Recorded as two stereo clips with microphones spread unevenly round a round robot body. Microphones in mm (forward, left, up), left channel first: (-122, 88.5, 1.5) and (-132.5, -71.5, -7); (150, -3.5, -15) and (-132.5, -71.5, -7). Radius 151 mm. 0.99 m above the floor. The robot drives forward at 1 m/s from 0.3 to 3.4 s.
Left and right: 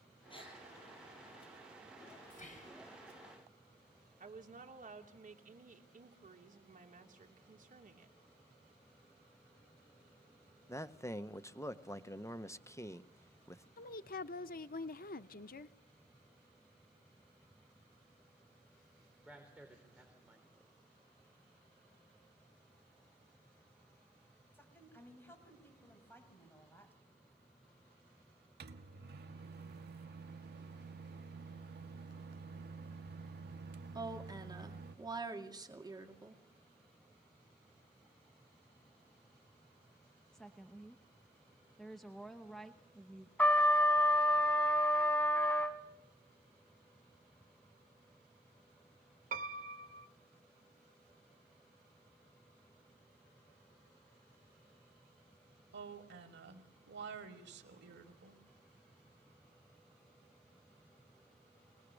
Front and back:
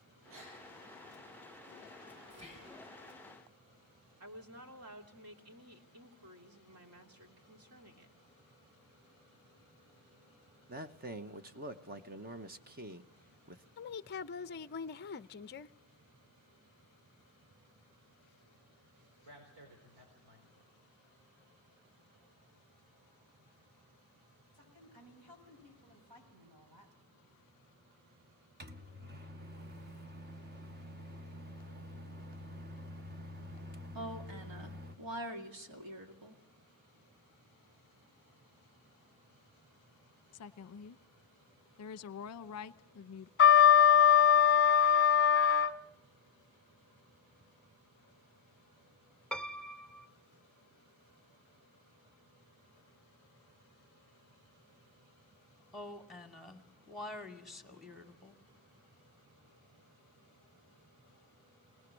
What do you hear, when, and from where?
0.3 s a gasp: 145° left, 6.5 m
2.3 s whispering: 125° left, 5 m; by 2.8 s 130° left, 5.5 m
4.2 s a woman speaking: 130° right, 3 m
10.7 s a man speaking: 150° left, 0.9 m
13.8 s a woman speaking: 65° left, 0.5 m
19.2 s a man speaking: 175° right, 4 m
24.5 s a woman speaking: 160° left, 6.5 m
28.6 s a microwave: 110° right, 1.2 m
34.0 s a woman speaking: 160° right, 2.5 m
40.3 s a woman speaking: 5° right, 0.7 m
43.4 s a trumpet: 15° left, 1.0 m
49.3 s a piano: 75° right, 0.8 m
55.7 s a woman speaking: 80° right, 2 m